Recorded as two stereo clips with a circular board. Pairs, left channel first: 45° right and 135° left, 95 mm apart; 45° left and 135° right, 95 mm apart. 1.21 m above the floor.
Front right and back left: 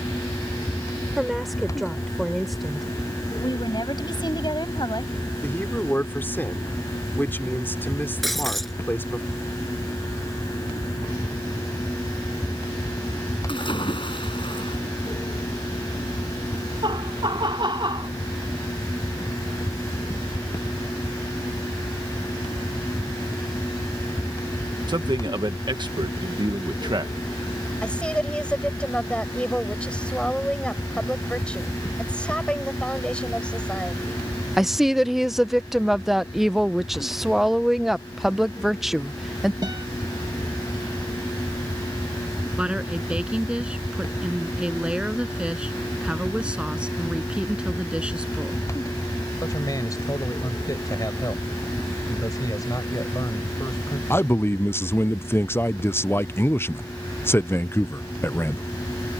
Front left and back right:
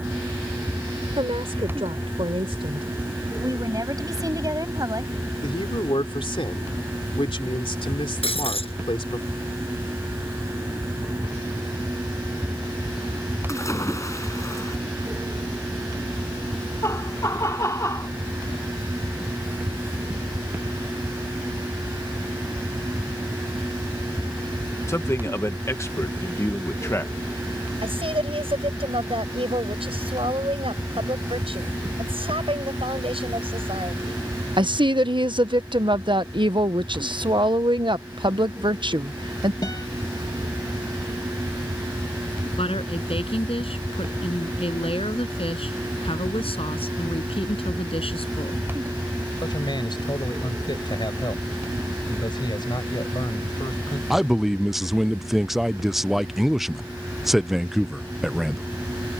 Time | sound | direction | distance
1.2 | a woman speaking | 135° right | ?
3.4 | a woman speaking | 85° right | ?
5.4 | a man speaking | 25° left | ?
8.2 | breaking glass | 45° left | ?
13.5 | a splash | 15° right | ?
16.8 | laughter | 100° left | ?
24.9 | a man speaking | 100° left | ?
27.8 | a woman speaking | 125° right | ?
34.6 | a woman speaking | 140° right | ?
39.6 | a guitar | 90° left | ?
42.6 | a woman speaking | 55° left | ?
49.4 | a man speaking | 5° left | ?
54.1 | a man speaking | 50° right | ?